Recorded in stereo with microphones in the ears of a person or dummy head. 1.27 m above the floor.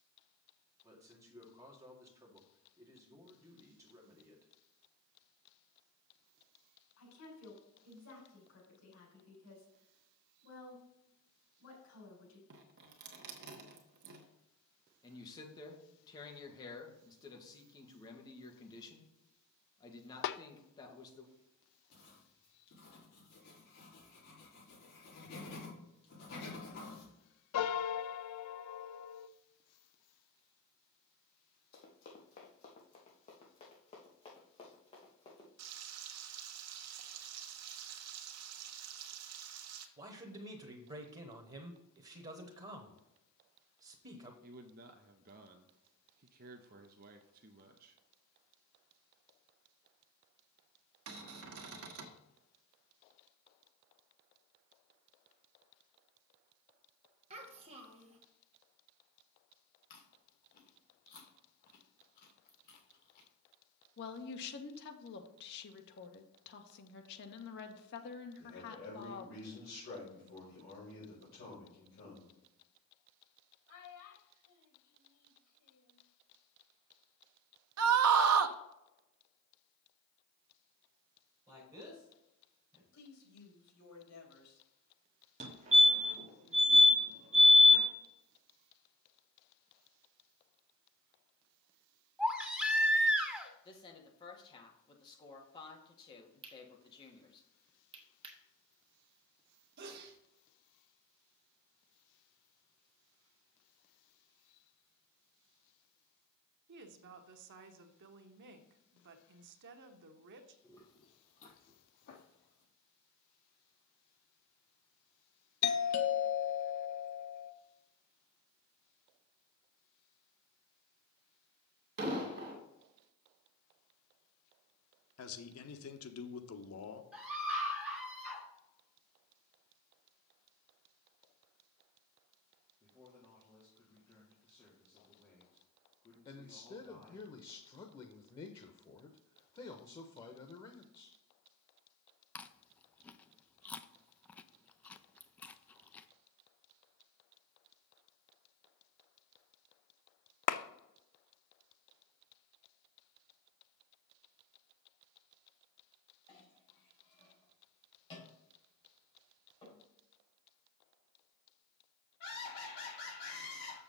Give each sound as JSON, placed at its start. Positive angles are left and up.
{"t": 0.8, "sound": "a man speaking", "side_deg": -15, "distance_m": 2.0}
{"t": 7.0, "sound": "a woman speaking", "side_deg": 85, "distance_m": 4.0}
{"t": 12.5, "sound": "dripping", "side_deg": -55, "distance_m": 1.1}
{"t": 15.0, "sound": "a man speaking", "side_deg": 25, "distance_m": 1.9}
{"t": 20.2, "sound": "a snare drum", "side_deg": 55, "distance_m": 0.5}
{"t": 21.9, "sound": "writing", "side_deg": 60, "distance_m": 4.0}
{"t": 27.5, "sound": "a piano", "side_deg": 80, "distance_m": 0.5}
{"t": 31.7, "sound": "running footsteps", "side_deg": 50, "distance_m": 2.5}
{"t": 35.6, "sound": "frying", "side_deg": -80, "distance_m": 1.1}
{"t": 40.0, "sound": "a man speaking", "side_deg": -30, "distance_m": 0.9}
{"t": 44.4, "sound": "a man speaking", "side_deg": -45, "distance_m": 0.7}
{"t": 51.1, "sound": "a cupboard door", "side_deg": -70, "distance_m": 1.2}
{"t": 57.3, "sound": "a child speaking", "side_deg": -35, "distance_m": 1.6}
{"t": 59.9, "sound": "chewing", "side_deg": 45, "distance_m": 2.0}
{"t": 64.0, "sound": "a woman speaking", "side_deg": 60, "distance_m": 1.4}
{"t": 68.4, "sound": "a man speaking", "side_deg": 55, "distance_m": 4.5}
{"t": 73.7, "sound": "a child speaking", "side_deg": 75, "distance_m": 1.7}
{"t": 77.8, "sound": "a scream", "side_deg": -85, "distance_m": 0.8}
{"t": 81.5, "sound": "a man speaking", "side_deg": -15, "distance_m": 5.0}
{"t": 82.9, "sound": "a woman speaking", "side_deg": 90, "distance_m": 2.5}
{"t": 85.4, "sound": "a fire alarm", "side_deg": -35, "distance_m": 1.6}
{"t": 92.2, "sound": "a baby crying", "side_deg": -5, "distance_m": 0.7}
{"t": 93.7, "sound": "a woman speaking", "side_deg": 25, "distance_m": 1.7}
{"t": 96.4, "sound": "cutlery clinking", "side_deg": -30, "distance_m": 1.3}
{"t": 99.8, "sound": "a sneeze", "side_deg": -55, "distance_m": 1.6}
{"t": 106.7, "sound": "a woman speaking", "side_deg": -60, "distance_m": 1.0}
{"t": 110.6, "sound": "footsteps", "side_deg": 10, "distance_m": 2.0}
{"t": 115.6, "sound": "a doorbell", "side_deg": 45, "distance_m": 1.2}
{"t": 122.0, "sound": "an explosion", "side_deg": -50, "distance_m": 2.5}
{"t": 125.2, "sound": "a man speaking", "side_deg": 75, "distance_m": 1.1}
{"t": 127.1, "sound": "a scream", "side_deg": -5, "distance_m": 3.0}
{"t": 132.8, "sound": "a man speaking", "side_deg": 15, "distance_m": 3.0}
{"t": 136.2, "sound": "a man speaking", "side_deg": 25, "distance_m": 0.7}
{"t": 142.3, "sound": "chewing", "side_deg": 10, "distance_m": 0.5}
{"t": 150.5, "sound": "a clap", "side_deg": 45, "distance_m": 0.6}
{"t": 156.3, "sound": "a clink", "side_deg": 30, "distance_m": 4.5}
{"t": 162.2, "sound": "laughter", "side_deg": 55, "distance_m": 3.0}